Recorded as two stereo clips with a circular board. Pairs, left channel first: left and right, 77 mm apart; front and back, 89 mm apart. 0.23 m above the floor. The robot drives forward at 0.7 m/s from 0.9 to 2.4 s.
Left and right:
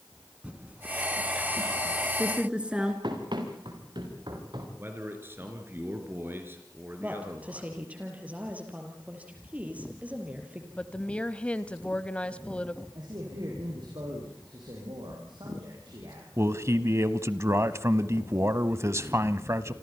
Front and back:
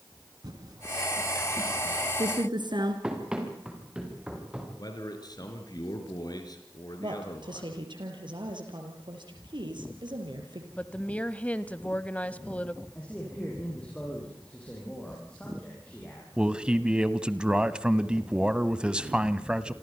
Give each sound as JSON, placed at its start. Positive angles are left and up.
{"t": 0.4, "sound": "typing on a keyboard", "azimuth_deg": -160, "distance_m": 3.0}
{"t": 3.0, "sound": "running footsteps", "azimuth_deg": -100, "distance_m": 5.5}
{"t": 4.8, "sound": "a man speaking", "azimuth_deg": -35, "distance_m": 4.0}
{"t": 7.0, "sound": "a woman speaking", "azimuth_deg": -160, "distance_m": 6.0}
{"t": 10.8, "sound": "a woman speaking", "azimuth_deg": 45, "distance_m": 1.0}
{"t": 12.9, "sound": "a man speaking", "azimuth_deg": -75, "distance_m": 7.5}
{"t": 16.4, "sound": "a man speaking", "azimuth_deg": -110, "distance_m": 1.2}